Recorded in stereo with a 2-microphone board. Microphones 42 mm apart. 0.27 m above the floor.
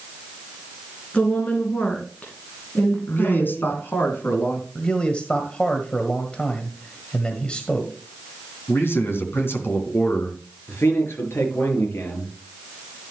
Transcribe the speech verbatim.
The woman worked. And Helius thought hard for a long. Helius thought hard for a long time, and then he spoke. Reason is the principle of order. The phoenix would take wing again.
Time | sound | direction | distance
1.1 | a woman speaking | 25° left (ahead or behind) | 3 m
3.1 | a man speaking | 50° left (ahead or behind) | 3 m
4.8 | a man speaking | 25° left (ahead or behind) | 1.5 m
8.7 | a man speaking | 60° left (ahead or behind) | 3 m
10.7 | a man speaking | 70° left (ahead or behind) | 5 m